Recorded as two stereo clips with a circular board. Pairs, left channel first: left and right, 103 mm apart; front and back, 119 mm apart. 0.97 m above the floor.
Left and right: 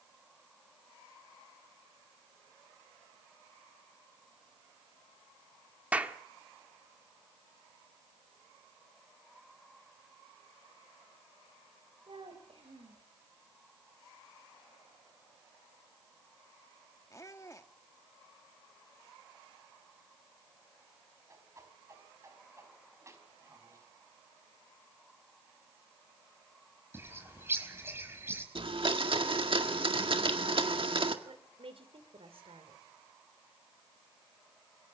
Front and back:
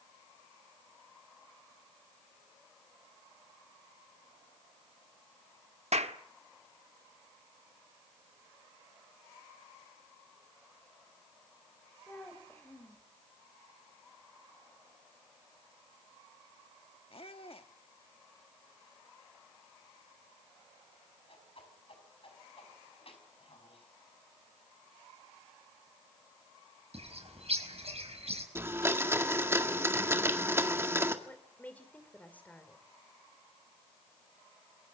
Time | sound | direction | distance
5.9 | a clap | 165° right | 1.5 m
12.1 | a child speaking | 70° right | 3.5 m
17.1 | a squeak | 35° left | 1.4 m
21.3 | a whoosh | 30° right | 5.5 m
26.9 | a bird | 155° right | 4 m
28.6 | a blender | 110° right | 1.8 m
31.2 | a woman speaking | 75° right | 3 m